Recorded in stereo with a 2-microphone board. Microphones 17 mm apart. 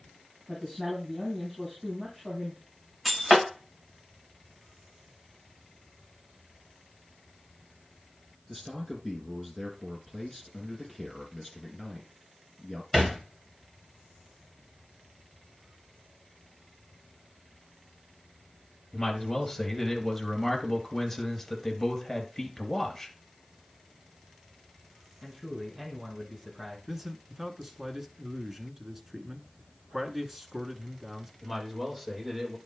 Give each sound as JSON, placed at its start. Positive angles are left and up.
{"t": 0.5, "sound": "a woman speaking", "side_deg": -5, "distance_m": 4.0}
{"t": 3.0, "sound": "breaking glass", "side_deg": -15, "distance_m": 6.0}
{"t": 8.5, "sound": "a man speaking", "side_deg": 0, "distance_m": 4.0}
{"t": 12.9, "sound": "a thud", "side_deg": -5, "distance_m": 3.5}
{"t": 18.9, "sound": "a man speaking", "side_deg": 10, "distance_m": 2.0}
{"t": 25.2, "sound": "a man speaking", "side_deg": -5, "distance_m": 5.5}
{"t": 26.9, "sound": "a man speaking", "side_deg": -25, "distance_m": 1.1}
{"t": 31.4, "sound": "a man speaking", "side_deg": -20, "distance_m": 5.5}